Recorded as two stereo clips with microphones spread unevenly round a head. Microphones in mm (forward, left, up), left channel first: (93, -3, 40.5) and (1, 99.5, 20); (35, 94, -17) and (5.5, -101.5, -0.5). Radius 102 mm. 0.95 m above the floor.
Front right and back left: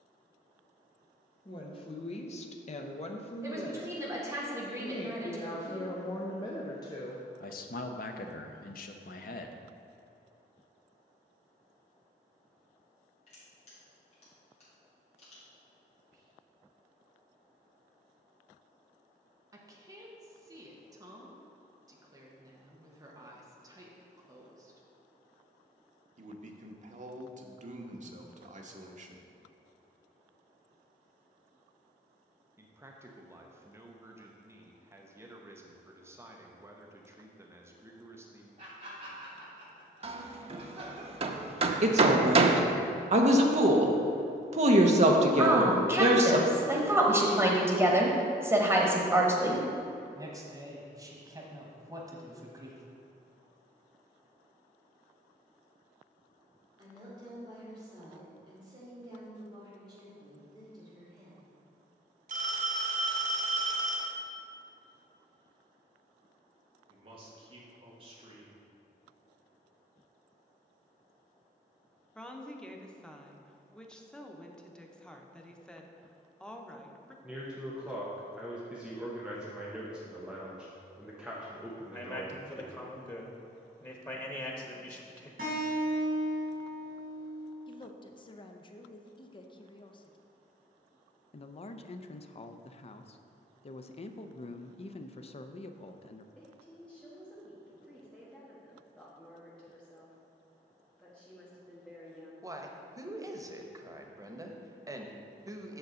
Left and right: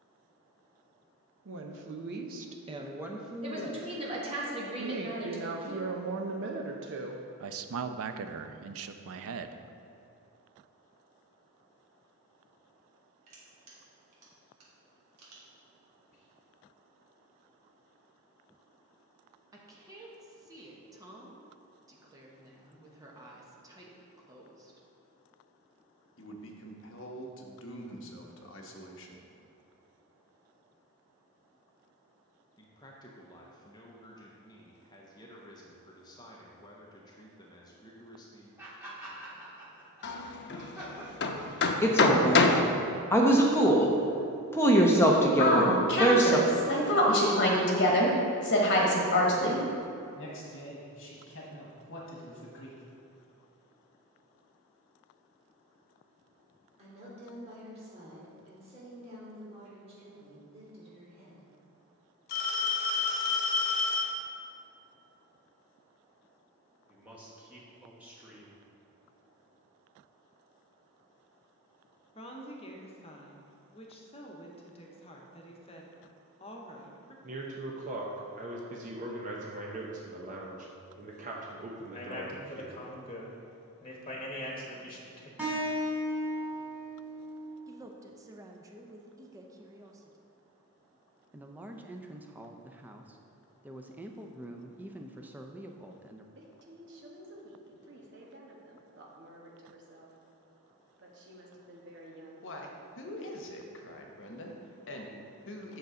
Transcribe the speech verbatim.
One flew east and one flew There was west. between them a tacit agreement You ain't neither been to out there in more'n a minute or two. I smiled back at her and shook my head. I can't see it, Tom, declared Nan, with her eyes tightly closed. He would be compelled to doom himself to isolation. In practical life, no urgent need has yet arisen for deciding whether to treat them as rigorously... It's all right. I was a fool. Pull yourself together. Ah, Countess, I thought we should find you together, said Hyacinth archly. Next day, she can't know what to do for grief. I knelt down by her side, and setting down the water gently, lifted her head. We must keep upstream. Phronsie gave a sign, which so went to Dick's heart that he said, all right. Near two o'clock, I was busy organizing my notes in the lounge, when the captain opened the door. I am acting for the common good, and if by any accident we should take... He looked at Sir Andrew with eager curiosity. In the large entrance hall of the house, there was ample room even for Sir Leopold and... Fifteen shillings a week, and three to stay at Vanderbilt, Dot murmured to herself. But she must have been very young. Why, who is it? Cried Brenda. And who is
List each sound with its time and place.
1.4 s a woman speaking: 110° right, 0.9 m; by 3.9 s 10° left, 1.0 m
3.4 s a woman speaking: 165° right, 1.5 m
4.8 s a woman speaking: 115° right, 0.5 m
7.4 s a man speaking: 85° right, 0.5 m
13.3 s crushing: 105° right, 2 m
16.1 s whispering: 135° left, 0.6 m
19.5 s a woman speaking: 175° right, 1.1 m
26.2 s a man speaking: 110° left, 1.1 m
32.6 s a man speaking: 115° left, 0.7 m
38.6 s laughter: straight behind, 2.5 m
40.0 s hammering: 90° left, 0.6 m
41.8 s a woman speaking: 155° left, 0.9 m
45.4 s a woman speaking: 70° left, 1.2 m
50.1 s a man speaking: 80° left, 1.2 m
56.8 s a woman speaking: 160° right, 2.5 m
62.3 s a phone ringing: 110° left, 1.9 m
66.9 s a man speaking: 175° left, 1.4 m
72.2 s a woman speaking: 45° left, 0.9 m
77.2 s a man speaking: 150° right, 0.8 m
81.9 s a man speaking: 20° left, 1.0 m
85.4 s a guitar: straight behind, 2.5 m
87.7 s a woman speaking: 35° right, 0.6 m
91.3 s a man speaking: 15° right, 0.5 m
96.3 s a woman speaking: 135° right, 1.4 m
102.4 s a woman speaking: 70° left, 1.0 m